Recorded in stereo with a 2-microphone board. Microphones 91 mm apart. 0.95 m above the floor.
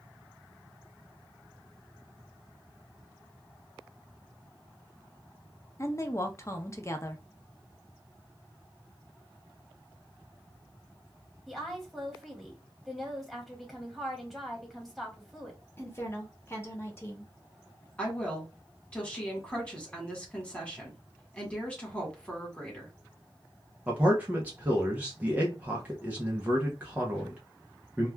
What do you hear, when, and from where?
5.8 s a woman speaking: 30° left (ahead or behind), 0.5 m
11.5 s a woman speaking: centre (ahead or behind), 1.3 m
15.8 s a woman speaking: 25° left (ahead or behind), 0.9 m
18.0 s a woman speaking: 10° left (ahead or behind), 1.3 m
23.9 s a man speaking: 20° right (ahead or behind), 0.7 m